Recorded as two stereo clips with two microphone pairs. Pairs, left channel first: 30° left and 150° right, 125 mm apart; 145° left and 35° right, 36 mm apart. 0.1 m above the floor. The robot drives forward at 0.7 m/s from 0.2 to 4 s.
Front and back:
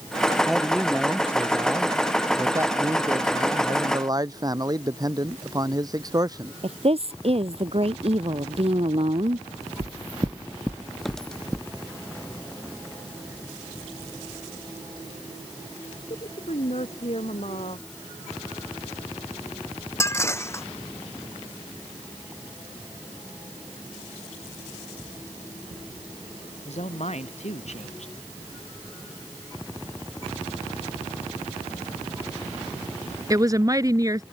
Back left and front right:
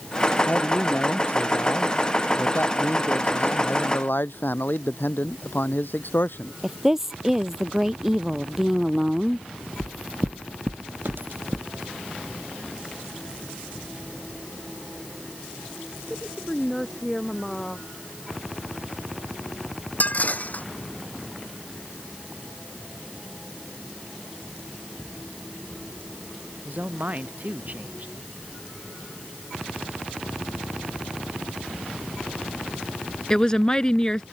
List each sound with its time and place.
0.5 s a man speaking: 125° left; by 6.5 s 155° left
6.6 s a woman speaking: 115° right
9.8 s footsteps: 150° right; by 11.7 s 50° right
16.1 s a woman speaking: 65° left
20.0 s dishes clattering: 100° left
26.6 s a man speaking: 5° left
33.3 s a woman speaking: 170° right